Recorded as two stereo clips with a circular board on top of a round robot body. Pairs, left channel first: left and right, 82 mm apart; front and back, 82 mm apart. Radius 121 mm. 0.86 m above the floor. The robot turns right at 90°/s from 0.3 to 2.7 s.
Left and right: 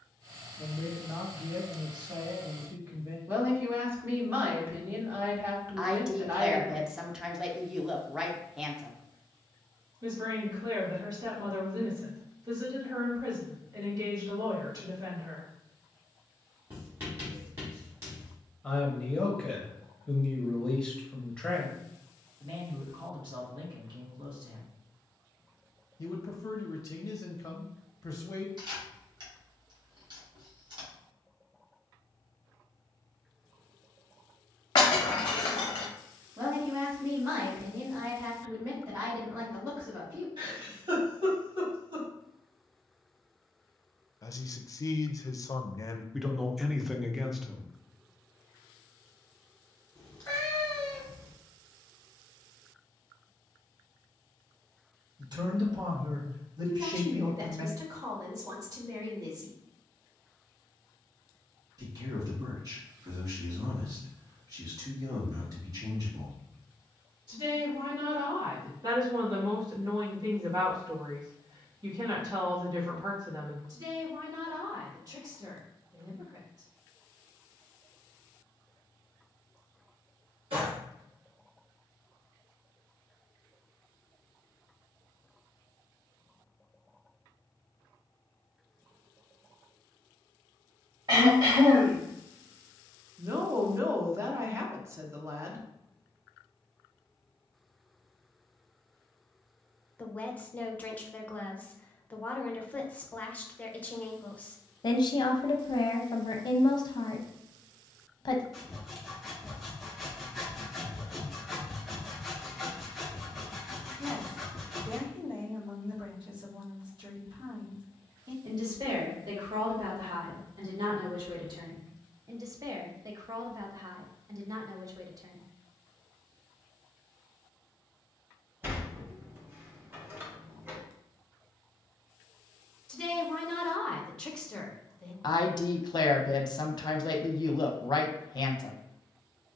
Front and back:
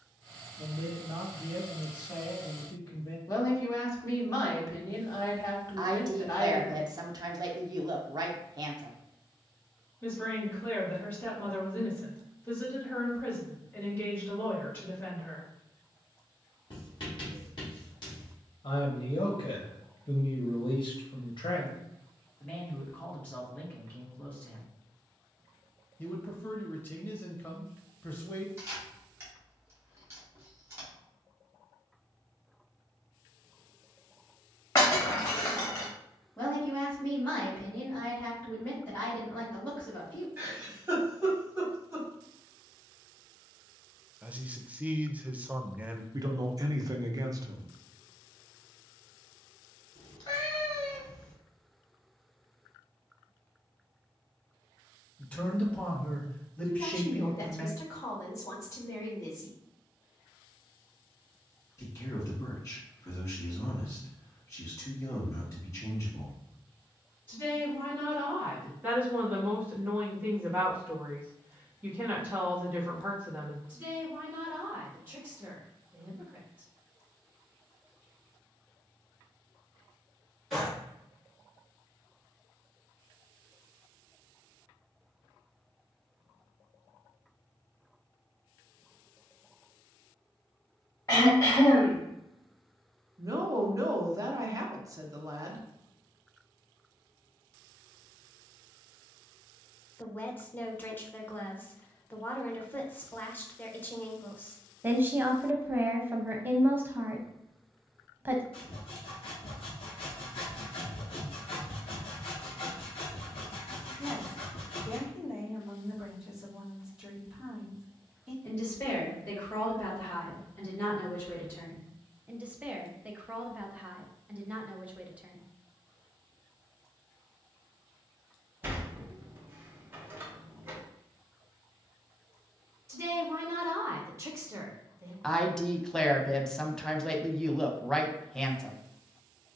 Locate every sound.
0.6 s a man speaking: 125° left, 1.5 m; by 3.2 s 45° right, 1.5 m
3.3 s a woman speaking: 35° right, 1.2 m
5.8 s a woman speaking: 170° right, 0.8 m
10.0 s a woman speaking: 65° right, 1.9 m
16.7 s writing: 30° right, 1.0 m
18.6 s a man speaking: 10° left, 1.1 m
22.4 s a man speaking: 70° right, 1.5 m
26.0 s a man speaking: 60° left, 0.7 m
28.6 s a camera shutter: 120° right, 1.2 m
34.8 s breaking glass: 55° left, 0.6 m
36.4 s a woman speaking: 65° right, 1.5 m
40.4 s a giggle: 115° right, 1.8 m
44.2 s a man speaking: 110° left, 0.5 m
46.1 s a man speaking: 175° right, 0.7 m
50.0 s a cat meowing: 30° left, 1.1 m
55.2 s a man speaking: 70° right, 1.2 m
56.6 s a woman speaking: 50° right, 1.4 m
61.8 s a man speaking: 55° right, 1.9 m
67.3 s a woman speaking: 65° right, 1.8 m
68.8 s a woman speaking: 115° right, 1.6 m
73.7 s a woman speaking: 115° right, 1.4 m
80.5 s a gunshot: 85° right, 1.5 m
91.1 s throat clearing: 55° right, 1.6 m
93.2 s a woman speaking: 140° right, 0.9 m
100.0 s a woman speaking: 40° left, 0.8 m
104.8 s a woman speaking: 115° left, 0.6 m
108.5 s sawing: 5° right, 0.6 m
114.0 s a woman speaking: 100° right, 1.7 m
118.4 s a woman speaking: 65° right, 1.8 m
122.3 s a woman speaking: 115° right, 0.8 m
128.6 s a sliding door: 135° right, 1.0 m
132.9 s a woman speaking: 160° left, 0.9 m
135.2 s a woman speaking: 80° left, 0.7 m